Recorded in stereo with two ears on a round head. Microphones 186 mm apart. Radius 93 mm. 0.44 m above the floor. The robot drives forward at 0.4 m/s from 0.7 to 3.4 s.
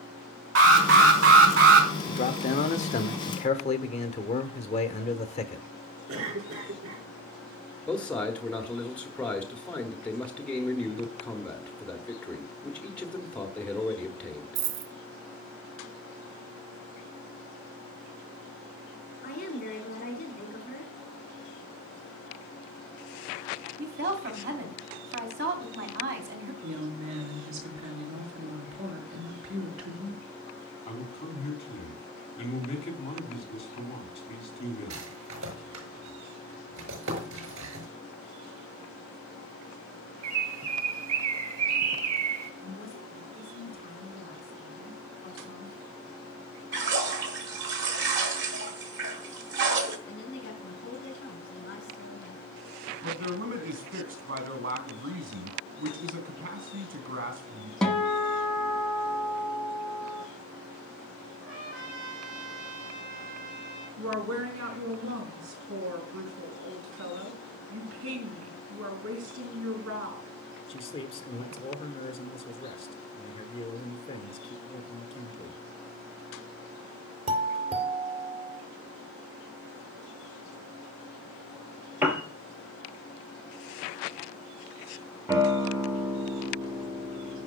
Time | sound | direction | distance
0.6 | an alarm | 70° right (ahead or behind) | 5.5 m
2.1 | a man speaking | 40° left (ahead or behind) | 0.9 m
6.1 | a cough | 75° right (ahead or behind) | 5 m
7.9 | a man speaking | 5° left (ahead or behind) | 1.3 m
14.6 | a dropped coin | 70° right (ahead or behind) | 0.9 m
19.2 | a woman speaking | 40° left (ahead or behind) | 5 m
23.8 | a woman speaking | 55° right (ahead or behind) | 2.5 m
26.6 | a woman speaking | 75° right (ahead or behind) | 5 m
30.9 | a man speaking | 30° left (ahead or behind) | 4 m
34.9 | a rattle | 75° right (ahead or behind) | 5.5 m
40.2 | a bird | 80° right | 1.1 m
42.6 | a woman speaking | 30° left (ahead or behind) | 4 m
46.7 | a splash | 60° right (ahead or behind) | 1.5 m
50.1 | a woman speaking | 60° left (ahead or behind) | 4.5 m
53.0 | a man speaking | 75° right (ahead or behind) | 3.5 m
57.8 | a guitar | 5° left (ahead or behind) | 1.3 m
61.4 | a trumpet | 85° right | 3 m
64.0 | a woman speaking | 80° right | 5 m
70.7 | a man speaking | 30° left (ahead or behind) | 1.3 m
77.3 | a doorbell | 35° right (ahead or behind) | 2 m
82.0 | a piano | 10° right (ahead or behind) | 1.4 m
85.3 | a guitar | 15° right (ahead or behind) | 1.6 m